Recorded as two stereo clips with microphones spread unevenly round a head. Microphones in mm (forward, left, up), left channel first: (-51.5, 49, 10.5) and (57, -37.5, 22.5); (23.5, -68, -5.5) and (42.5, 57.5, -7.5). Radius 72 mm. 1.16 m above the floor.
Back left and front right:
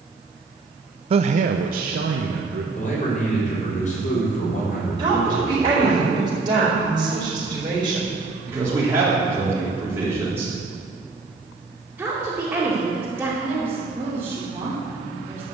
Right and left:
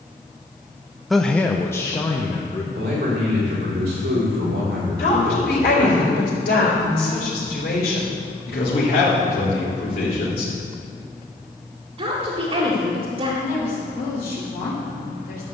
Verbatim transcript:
Her hair was shiny. The labor needed to produce food for one hundred How could it be anything but damp in such a situation? Because we have plenty of provisions. How could it be anything but damp? Never supposed she'd want one in prison.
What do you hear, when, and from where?
1.1 s a man speaking: 10° right, 0.5 m; by 2.6 s 40° right, 1.2 m
2.7 s a man speaking: 105° left, 4 m
5.0 s a woman speaking: 100° right, 4.5 m
8.5 s a man speaking: 115° right, 3.5 m
12.0 s a woman speaking: 40° left, 1.8 m
13.4 s a woman speaking: 110° right, 3 m